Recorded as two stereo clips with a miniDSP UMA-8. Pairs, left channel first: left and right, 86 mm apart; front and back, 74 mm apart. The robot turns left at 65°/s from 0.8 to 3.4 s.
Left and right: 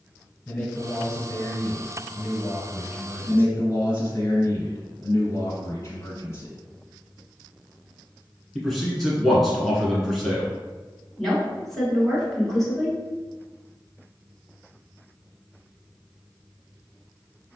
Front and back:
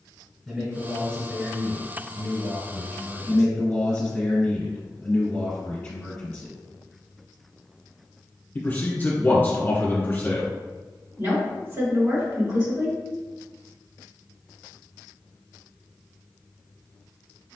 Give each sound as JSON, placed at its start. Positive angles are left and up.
{"t": 0.5, "sound": "a man speaking", "azimuth_deg": 90, "distance_m": 1.2}
{"t": 3.3, "sound": "a man speaking", "azimuth_deg": 80, "distance_m": 1.9}
{"t": 8.6, "sound": "a man speaking", "azimuth_deg": 10, "distance_m": 1.2}
{"t": 11.2, "sound": "a woman speaking", "azimuth_deg": 175, "distance_m": 1.7}